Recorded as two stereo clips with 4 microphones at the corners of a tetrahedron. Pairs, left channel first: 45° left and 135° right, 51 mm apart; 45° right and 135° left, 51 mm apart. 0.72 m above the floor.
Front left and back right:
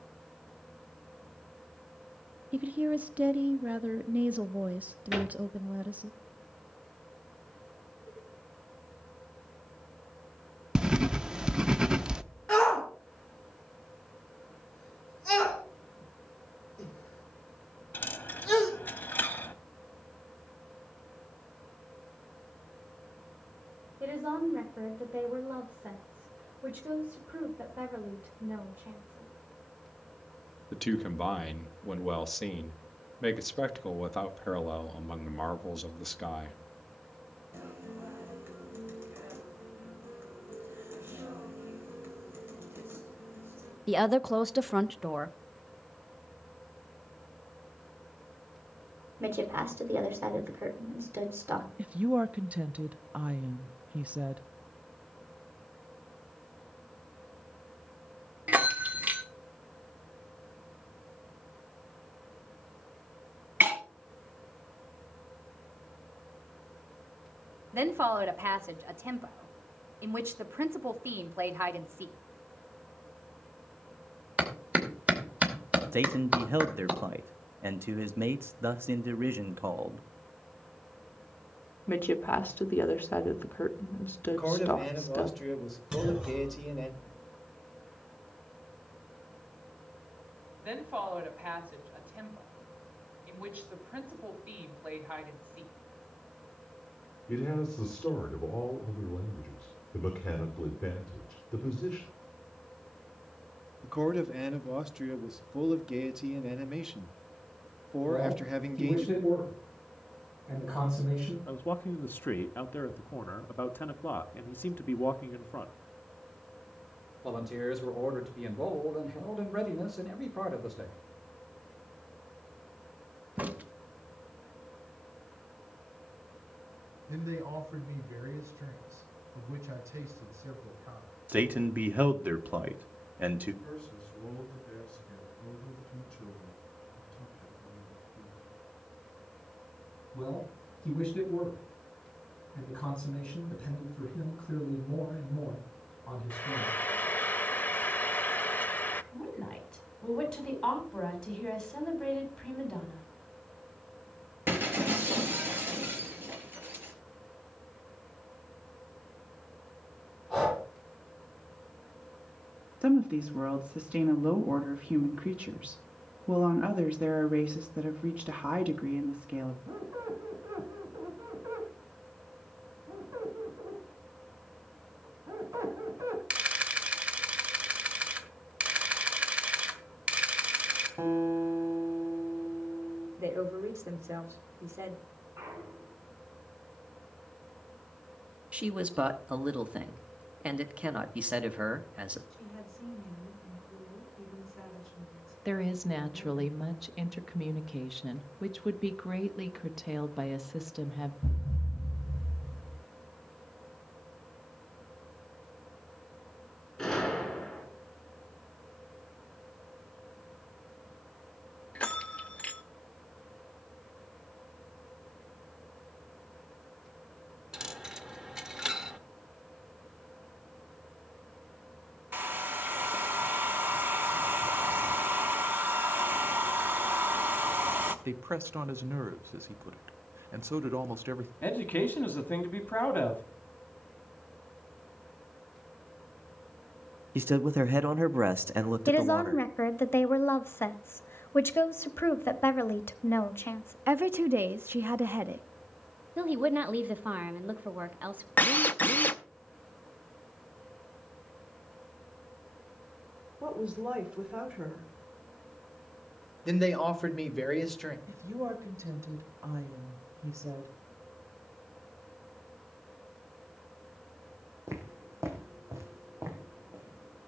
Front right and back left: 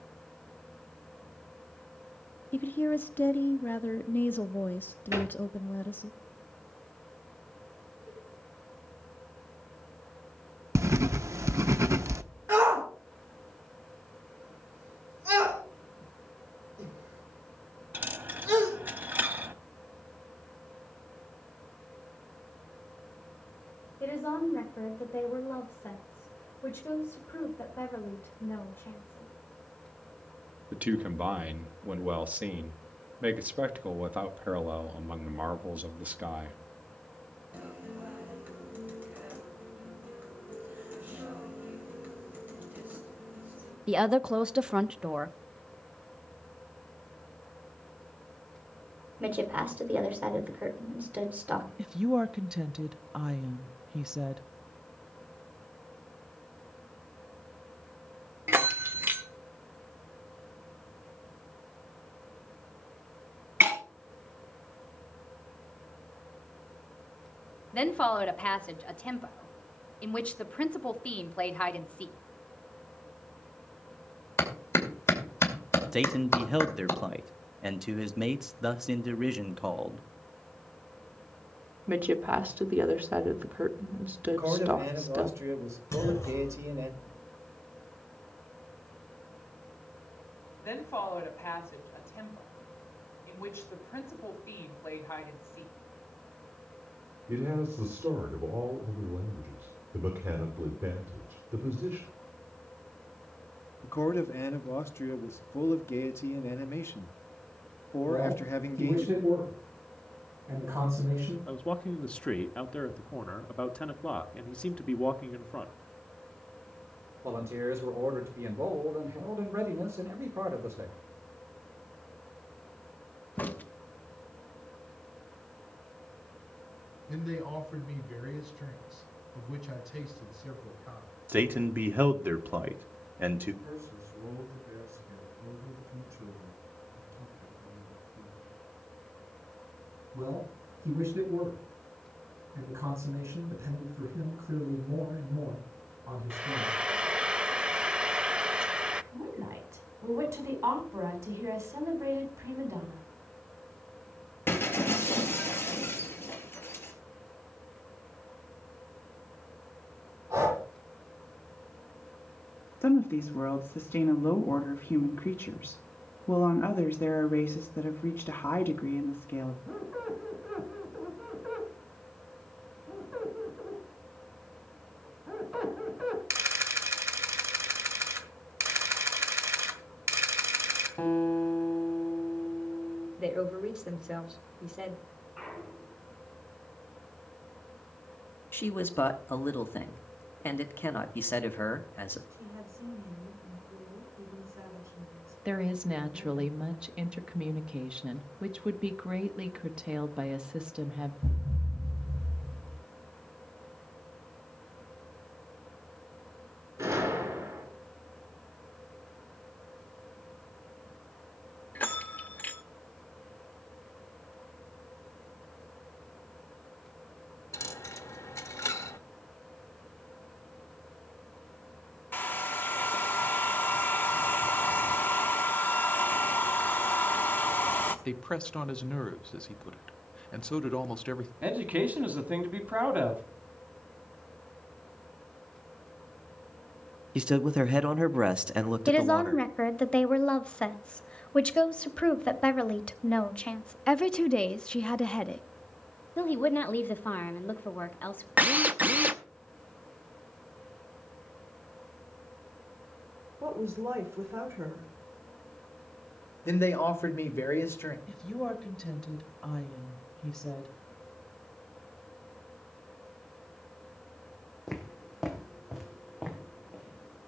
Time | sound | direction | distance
2.5 | a woman speaking | 85° right | 0.9 m
5.1 | a cupboard door | 145° left | 9.5 m
8.1 | a cowbell | 165° right | 5 m
10.8 | writing | 150° left | 0.6 m
12.5 | a shout | 120° left | 2.5 m
17.9 | a dropped coin | 90° left | 0.9 m
24.0 | a woman speaking | 85° right | 2 m
30.7 | a man speaking | 125° left | 1.1 m
37.5 | a guitar | 175° right | 4 m
43.9 | a woman speaking | 140° left | 0.6 m
49.2 | a woman speaking | 170° right | 3 m
51.8 | a woman speaking | 165° right | 0.5 m
58.5 | a bell | 170° left | 1.7 m
63.6 | breaking glass | 175° left | 3 m
67.7 | a woman speaking | 105° right | 1.2 m
74.4 | a clap | 75° right | 2.5 m
75.9 | a man speaking | 150° right | 0.8 m
81.9 | a woman speaking | 90° left | 1.2 m
84.3 | a man speaking | 130° left | 2.5 m
85.9 | a clunk | 65° right | 4 m
90.6 | a woman speaking | 80° right | 4 m
97.3 | a man speaking | 115° left | 2.5 m
103.8 | a man speaking | 55° right | 0.9 m
108.1 | a man speaking | 150° left | 5.5 m
111.5 | a man speaking | 15° left | 0.7 m
117.2 | a man speaking | 140° left | 2 m
123.4 | a crack | 90° right | 1.0 m
127.1 | a man speaking | 140° right | 5 m
131.3 | a man speaking | 175° left | 1.4 m
133.6 | a man speaking | 120° left | 9 m
140.1 | a man speaking | 120° left | 7.5 m
146.3 | frying | 70° left | 0.5 m
149.1 | a woman speaking | 120° left | 4 m
154.5 | breaking glass | 90° right | 3.5 m
160.3 | breathing | 135° left | 9.5 m
162.8 | a woman speaking | 75° right | 1.4 m
169.7 | a squeak | 140° right | 3 m
176.3 | a camera shutter | 165° left | 1.4 m
181.0 | a guitar | 100° right | 1.8 m
183.2 | a woman speaking | 150° right | 2 m
185.4 | a clunk | 140° right | 5.5 m
188.5 | a man speaking | 75° right | 1.3 m
192.3 | a woman speaking | 130° left | 8 m
195.4 | a woman speaking | 145° left | 1.0 m
201.2 | a thud | 105° left | 3 m
206.8 | a gunshot | 125° left | 4 m
211.8 | a bell | 5° right | 1.0 m
217.5 | a dropped coin | 60° right | 1.1 m
222.1 | a hair dryer | 90° right | 1.0 m
228.1 | a woman speaking | 115° right | 0.8 m
231.4 | a man speaking | 85° left | 1.8 m
237.2 | a man speaking | 160° right | 0.7 m
238.9 | a woman speaking | 20° left | 0.9 m
243.9 | a woman speaking | 115° right | 0.6 m
246.2 | a woman speaking | 85° right | 1.3 m
248.4 | a drill | 90° left | 0.7 m
253.4 | a woman speaking | 160° left | 2 m
256.4 | a man speaking | 40° right | 1.5 m
258.1 | a woman speaking | 125° right | 3 m
264.7 | footsteps | 135° right | 1.9 m